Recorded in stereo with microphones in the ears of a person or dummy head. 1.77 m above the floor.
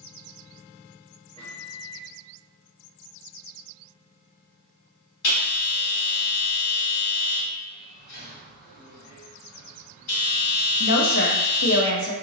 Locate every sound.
1.4 s a microwave: 35° left (ahead or behind), 1.1 m
5.2 s a bell: 55° left (ahead or behind), 1.9 m
10.8 s a woman speaking: 70° left (ahead or behind), 0.6 m